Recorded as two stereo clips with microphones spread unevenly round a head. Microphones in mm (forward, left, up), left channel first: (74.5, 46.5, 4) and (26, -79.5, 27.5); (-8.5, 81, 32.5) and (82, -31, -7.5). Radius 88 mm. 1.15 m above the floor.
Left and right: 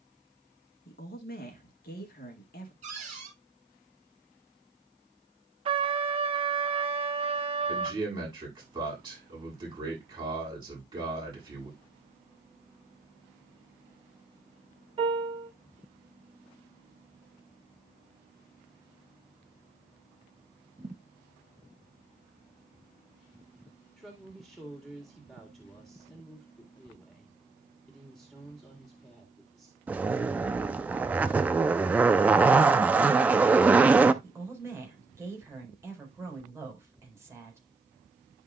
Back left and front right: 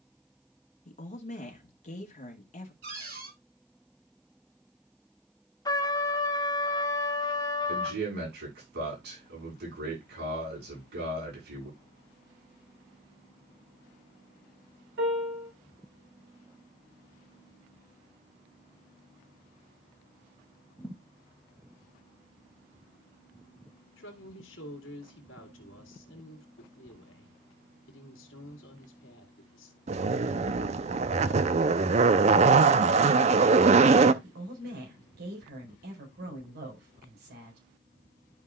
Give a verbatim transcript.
The old man gave her an ever... A geometric thought of the great cause of God, if you would. Shrugging his shoulders, he bowed to us and moved quickly away, hitting the stones on his path with his stick. The old man gave her an ever-growing loaf and said,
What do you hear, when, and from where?
0.8 s a woman speaking: 85° left, 1.6 m
2.8 s a cupboard door: 75° right, 7.5 m
5.7 s a trumpet: 155° right, 0.7 m
7.7 s a man speaking: 50° right, 9.5 m
15.0 s a piano: 60° right, 4 m
20.8 s a thud: 160° right, 1.4 m
24.0 s a woman speaking: 155° left, 2 m
29.9 s a zipper: 75° right, 0.5 m
34.2 s a woman speaking: 40° right, 4.5 m